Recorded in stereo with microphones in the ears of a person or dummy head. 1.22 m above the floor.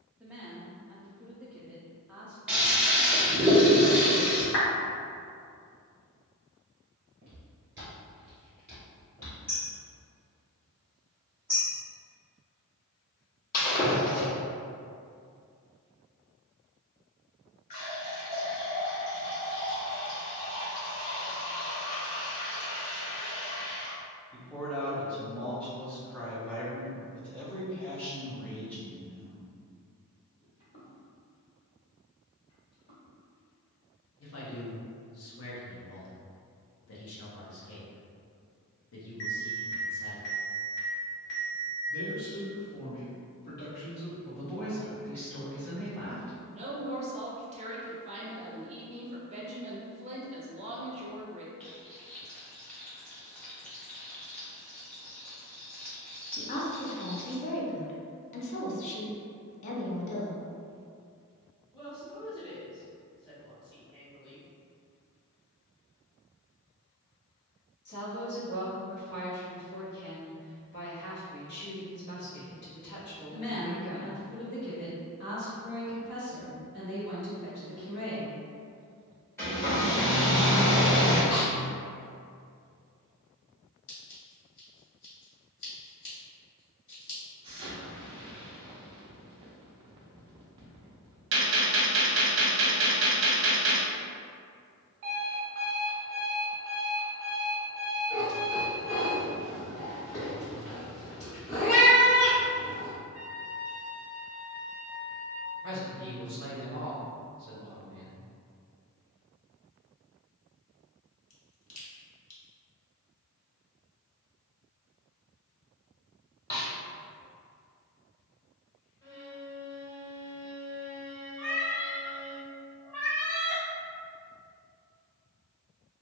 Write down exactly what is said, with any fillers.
The man unfolded the kibit, asked for some food, and began to eat. He poured out a tumultuous cry vibrant with every passion raging in him. If I do, swear to me, Walter, that he shall not escape, that you will seek him and sadden him. There stood before me productions of Well, the boys heard these stories and they laughed. No more solitary confinement of an evening for Benjamin Flint as long as you're rich. He asked his hare to be very good, and so was the sheep, and the armadillo. Well, suppose it is, said Flossie angrily. Salvos of welcome were fired from the fort cannon by a half-breed shooting his musket into the touch-hole The of the man big gun. unfolded the gibbet, asked for a confessor, and they went to fetch the curé. Presently you will slay them all, said the Long Man.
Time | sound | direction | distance
0.2 | a woman speaking | 5° right (ahead or behind) | 0.5 m
2.5 | a toilet flushing | 10° right (ahead or behind) | 0.6 m
4.5 | a clap | 75° left (ahead or behind) | 0.9 m
7.2 | footsteps | 25° right (ahead or behind) | 1.4 m
9.5 | hammering | 10° left (ahead or behind) | 0.9 m
13.5 | breaking glass | 40° left (ahead or behind) | 1.0 m
17.7 | a running tap | 40° left (ahead or behind) | 0.7 m
24.3 | a man speaking | 10° left (ahead or behind) | 0.8 m
30.4 | footsteps | 55° left (ahead or behind) | 1.9 m
34.2 | a man speaking | 65° left (ahead or behind) | 0.9 m
39.2 | an alarm | 60° left (ahead or behind) | 0.9 m
41.9 | a man speaking | 50° left (ahead or behind) | 1.2 m
44.2 | a woman speaking | 10° left (ahead or behind) | 1.1 m
46.5 | a woman speaking | 30° right (ahead or behind) | 0.6 m
51.6 | frying | 5° left (ahead or behind) | 0.6 m
56.4 | a woman speaking | 35° left (ahead or behind) | 0.6 m
61.7 | a woman speaking | 10° left (ahead or behind) | 0.9 m
67.8 | a woman speaking | 50° left (ahead or behind) | 1.2 m
73.3 | a woman speaking | 70° left (ahead or behind) | 1.5 m
79.4 | a hair dryer | 10° left (ahead or behind) | 1.0 m
81.3 | a snare drum | 55° left (ahead or behind) | 0.7 m
83.9 | scissors | 60° left (ahead or behind) | 1.8 m
87.4 | an explosion | 25° right (ahead or behind) | 0.5 m
91.3 | a gunshot | 60° right (ahead or behind) | 0.6 m
95.0 | an alarm clock | 50° right (ahead or behind) | 0.9 m
98.1 | a cat meowing | 20° left (ahead or behind) | 1.5 m
103.1 | a trumpet | 75° left (ahead or behind) | 1.2 m
105.6 | a man speaking | 55° right (ahead or behind) | 0.8 m
111.3 | a crack | 35° left (ahead or behind) | 1.1 m
116.5 | a snare drum | 15° left (ahead or behind) | 1.2 m
119.0 | a violin | 10° left (ahead or behind) | 1.1 m
121.4 | a cat meowing | 5° left (ahead or behind) | 1.1 m